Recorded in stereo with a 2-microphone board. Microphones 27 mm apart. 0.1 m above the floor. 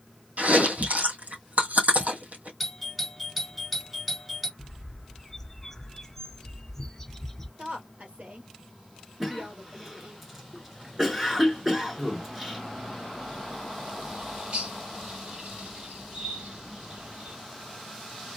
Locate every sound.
0.4 s chewing: 75° right (ahead or behind), 2 m
2.6 s a doorbell: 5° right (ahead or behind), 1.8 m
4.6 s a bird: 15° left (ahead or behind), 0.6 m
7.6 s a woman speaking: 55° right (ahead or behind), 2.0 m
9.2 s a cough: 10° right (ahead or behind), 1.2 m
14.1 s a bird: 40° right (ahead or behind), 3 m